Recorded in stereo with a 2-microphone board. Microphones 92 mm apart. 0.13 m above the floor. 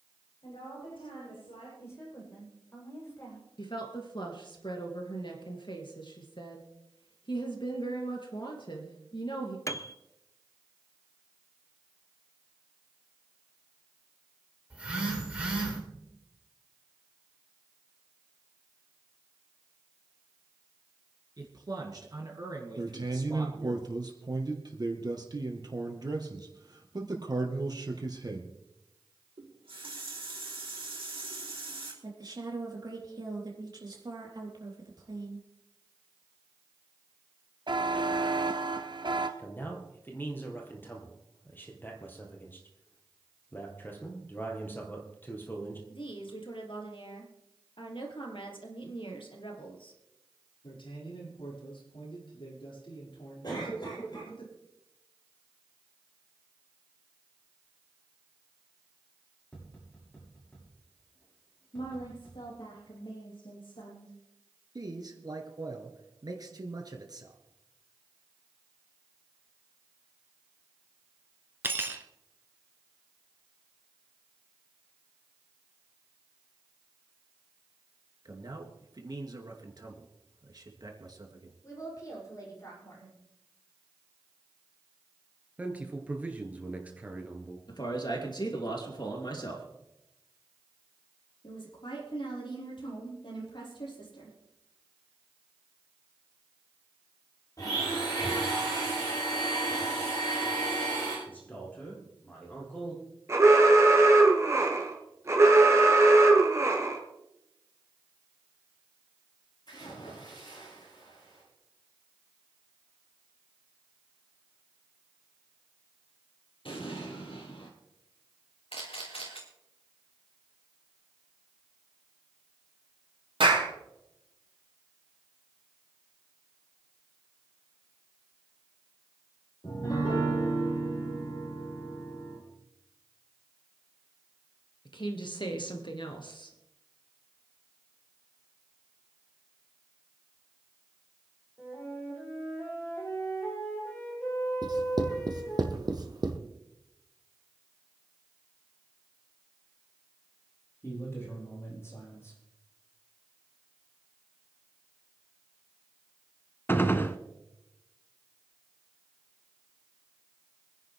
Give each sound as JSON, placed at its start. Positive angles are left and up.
{"t": 0.4, "sound": "a woman speaking", "side_deg": 75, "distance_m": 9.0}
{"t": 1.8, "sound": "a woman speaking", "side_deg": 30, "distance_m": 7.5}
{"t": 3.6, "sound": "a woman speaking", "side_deg": 60, "distance_m": 2.5}
{"t": 9.7, "sound": "a piano", "side_deg": 35, "distance_m": 0.6}
{"t": 14.7, "sound": "a phone buzzing", "side_deg": -10, "distance_m": 6.5}
{"t": 21.4, "sound": "a man speaking", "side_deg": -45, "distance_m": 2.5}
{"t": 22.8, "sound": "a man speaking", "side_deg": -45, "distance_m": 3.0}
{"t": 29.4, "sound": "a running tap", "side_deg": -80, "distance_m": 4.0}
{"t": 32.0, "sound": "a woman speaking", "side_deg": -50, "distance_m": 3.5}
{"t": 37.7, "sound": "a buzzer", "side_deg": -55, "distance_m": 1.3}
{"t": 39.4, "sound": "a man speaking", "side_deg": 20, "distance_m": 3.0}
{"t": 45.9, "sound": "a woman speaking", "side_deg": 65, "distance_m": 2.5}
{"t": 50.6, "sound": "a man speaking", "side_deg": 65, "distance_m": 6.5}
{"t": 53.4, "sound": "a cough", "side_deg": 50, "distance_m": 8.0}
{"t": 59.5, "sound": "tapping", "side_deg": 20, "distance_m": 7.5}
{"t": 61.7, "sound": "a woman speaking", "side_deg": 75, "distance_m": 4.5}
{"t": 64.8, "sound": "a man speaking", "side_deg": -45, "distance_m": 2.0}
{"t": 71.6, "sound": "cutlery clinking", "side_deg": -25, "distance_m": 1.2}
{"t": 78.2, "sound": "a man speaking", "side_deg": -45, "distance_m": 2.5}
{"t": 81.6, "sound": "a woman speaking", "side_deg": 35, "distance_m": 6.5}
{"t": 85.6, "sound": "a man speaking", "side_deg": -15, "distance_m": 2.0}
{"t": 87.7, "sound": "a man speaking", "side_deg": 50, "distance_m": 3.0}
{"t": 91.4, "sound": "a woman speaking", "side_deg": 60, "distance_m": 5.0}
{"t": 97.6, "sound": "a blender", "side_deg": 40, "distance_m": 9.0}
{"t": 101.3, "sound": "a man speaking", "side_deg": 20, "distance_m": 7.5}
{"t": 103.3, "sound": "an alarm", "side_deg": -30, "distance_m": 2.5}
{"t": 109.7, "sound": "a splash", "side_deg": 50, "distance_m": 7.5}
{"t": 116.7, "sound": "an explosion", "side_deg": 70, "distance_m": 2.5}
{"t": 118.7, "sound": "a camera shutter", "side_deg": 85, "distance_m": 3.0}
{"t": 123.4, "sound": "a clap", "side_deg": -70, "distance_m": 4.5}
{"t": 129.6, "sound": "a piano", "side_deg": 40, "distance_m": 3.5}
{"t": 134.8, "sound": "a woman speaking", "side_deg": 55, "distance_m": 2.0}
{"t": 141.6, "sound": "a flute", "side_deg": 20, "distance_m": 7.0}
{"t": 144.6, "sound": "writing", "side_deg": -45, "distance_m": 1.7}
{"t": 150.8, "sound": "a man speaking", "side_deg": 30, "distance_m": 5.0}
{"t": 156.7, "sound": "a gunshot", "side_deg": 20, "distance_m": 0.7}